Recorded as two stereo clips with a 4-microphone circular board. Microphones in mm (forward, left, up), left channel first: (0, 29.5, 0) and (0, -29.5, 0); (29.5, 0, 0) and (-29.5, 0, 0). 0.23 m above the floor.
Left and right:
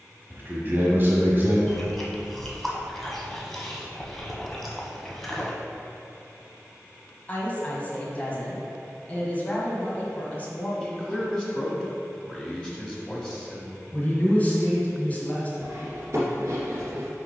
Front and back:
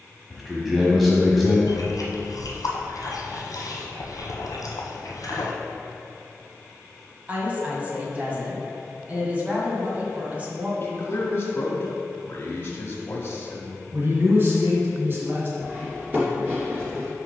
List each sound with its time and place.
0.3 s a man speaking: 90° right, 1.3 m
1.7 s chewing: 10° left, 1.2 m
7.3 s a woman speaking: 130° left, 1.5 m
10.8 s a man speaking: 25° left, 1.1 m
13.9 s a man speaking: 145° left, 1.7 m
15.6 s cutlery clinking: 125° right, 2 m